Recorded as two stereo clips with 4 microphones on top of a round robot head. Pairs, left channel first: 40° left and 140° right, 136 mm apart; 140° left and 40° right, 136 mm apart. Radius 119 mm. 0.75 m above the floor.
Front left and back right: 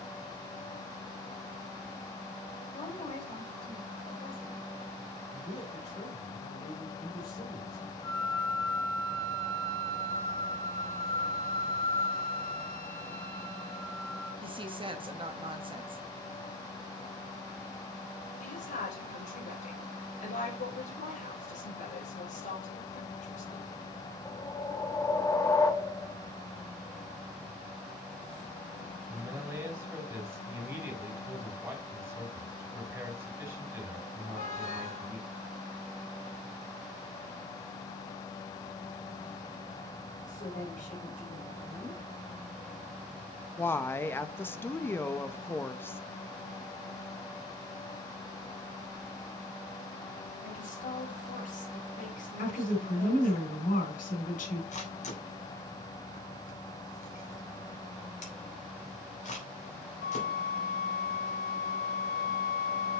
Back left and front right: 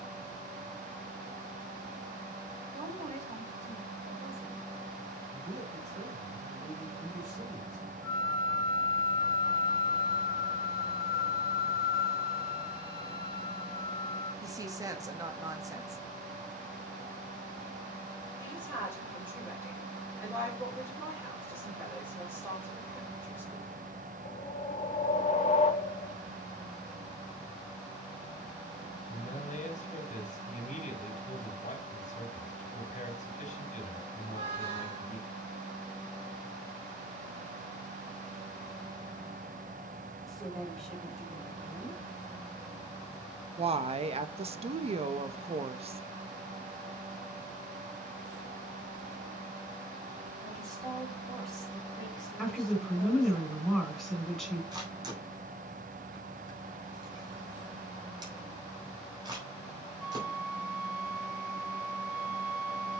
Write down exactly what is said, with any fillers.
너무 오래 전부터 예뻐서. Yeah, that's right. Maybe in your seventies. You see sense and not nonsense. He's had a country wedding, and I got rid of my house for some bellows and started a carpentry school. When they answered this, he immediately told his wife and servants to prepare sufficient dinner enough for a man to eat. So when should we do it? Why, at the studio, of course. Like a stalled horse that makes no After the preliminary remarks in which you...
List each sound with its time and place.
2.7 s a woman speaking: 5° right, 4 m
5.3 s a man speaking: 15° right, 3 m
8.0 s a flute: 30° left, 4 m
14.4 s a woman speaking: 100° right, 1.3 m
18.4 s a woman speaking: 35° left, 3 m
24.2 s a whoosh: 110° left, 0.7 m
29.1 s a man speaking: 150° left, 2.5 m
34.2 s a squeak: 15° left, 2.5 m
40.3 s a woman speaking: 50° left, 3 m
43.6 s a woman speaking: 30° right, 0.8 m
50.4 s a woman speaking: 20° left, 4 m
52.4 s a woman speaking: 50° left, 3 m
54.7 s a camera shutter: 20° left, 2.5 m
60.0 s a flute: 40° left, 2 m